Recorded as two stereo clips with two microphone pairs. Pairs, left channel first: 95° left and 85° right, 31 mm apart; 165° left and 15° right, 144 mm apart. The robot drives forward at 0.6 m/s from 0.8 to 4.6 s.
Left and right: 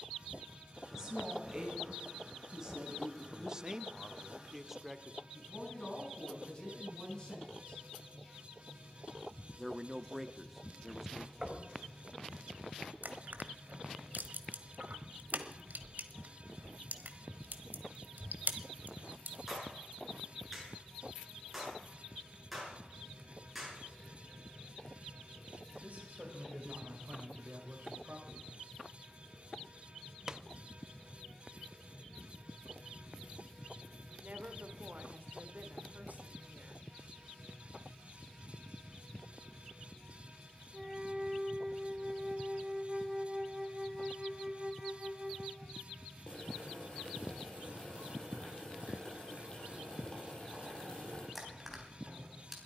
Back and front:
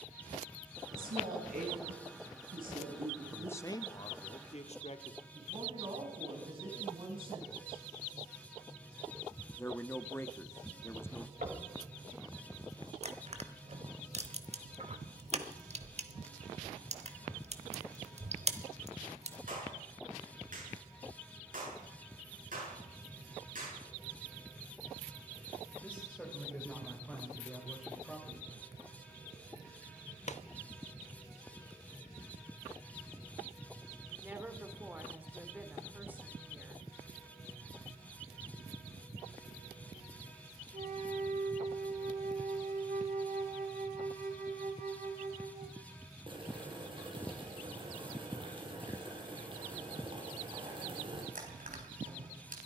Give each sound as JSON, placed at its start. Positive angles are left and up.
{"t": 0.9, "sound": "a woman speaking", "azimuth_deg": -10, "distance_m": 6.0}
{"t": 3.3, "sound": "a man speaking", "azimuth_deg": -120, "distance_m": 0.7}
{"t": 5.3, "sound": "a woman speaking", "azimuth_deg": 35, "distance_m": 5.5}
{"t": 9.6, "sound": "a man speaking", "azimuth_deg": -150, "distance_m": 0.8}
{"t": 11.4, "sound": "knocking", "azimuth_deg": -10, "distance_m": 2.5}
{"t": 13.0, "sound": "crushing", "azimuth_deg": -60, "distance_m": 1.2}
{"t": 19.5, "sound": "a clap", "azimuth_deg": 5, "distance_m": 7.0}
{"t": 25.8, "sound": "a man speaking", "azimuth_deg": -115, "distance_m": 3.0}
{"t": 30.3, "sound": "a pop", "azimuth_deg": -155, "distance_m": 0.5}
{"t": 34.2, "sound": "a woman speaking", "azimuth_deg": -95, "distance_m": 1.9}
{"t": 40.7, "sound": "a flute", "azimuth_deg": -5, "distance_m": 1.7}
{"t": 46.3, "sound": "boiling", "azimuth_deg": 40, "distance_m": 4.0}
{"t": 51.4, "sound": "crushing", "azimuth_deg": 5, "distance_m": 3.5}